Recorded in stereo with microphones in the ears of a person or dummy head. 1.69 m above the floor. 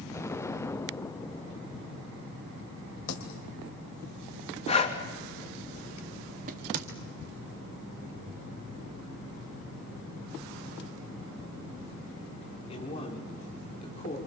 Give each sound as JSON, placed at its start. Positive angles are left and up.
{"t": 0.1, "sound": "an explosion", "side_deg": 10, "distance_m": 0.8}
{"t": 3.1, "sound": "a dropped coin", "side_deg": 75, "distance_m": 4.5}
{"t": 4.7, "sound": "breathing", "side_deg": 35, "distance_m": 3.0}
{"t": 6.5, "sound": "a crack", "side_deg": -45, "distance_m": 1.9}
{"t": 12.7, "sound": "a man speaking", "side_deg": 35, "distance_m": 5.0}